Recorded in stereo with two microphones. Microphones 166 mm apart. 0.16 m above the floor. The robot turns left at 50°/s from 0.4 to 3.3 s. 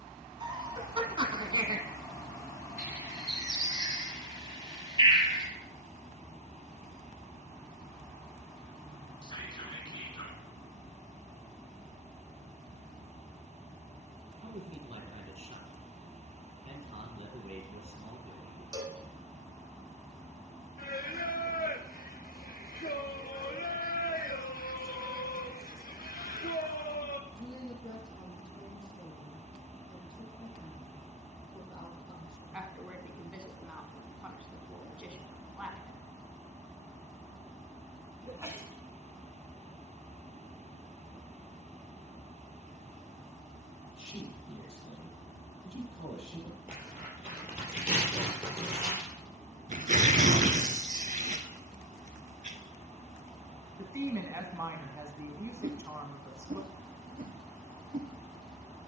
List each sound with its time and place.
0.4 s laughter: 60° right, 1.2 m; by 1.8 s 130° right, 1.2 m
2.8 s a bird: centre (ahead or behind), 2 m; by 5.5 s 25° right (ahead or behind), 2 m
9.2 s whispering: 30° left (ahead or behind), 1.7 m
14.4 s a man speaking: 40° right (ahead or behind), 1.8 m
18.7 s a cowbell: 25° right (ahead or behind), 1.0 m
20.8 s singing: 70° left (ahead or behind), 0.6 m
27.3 s a woman speaking: 25° left (ahead or behind), 3 m
32.5 s a woman speaking: 5° right (ahead or behind), 1.2 m
38.3 s a sneeze: 15° right (ahead or behind), 1.3 m
44.0 s a man speaking: 40° left (ahead or behind), 5 m
46.7 s tearing paper: 5° right (ahead or behind), 3.5 m
49.7 s tearing paper: 55° right (ahead or behind), 0.9 m
53.8 s a woman speaking: 15° right (ahead or behind), 1.0 m
55.6 s a whoosh: 55° right (ahead or behind), 1.3 m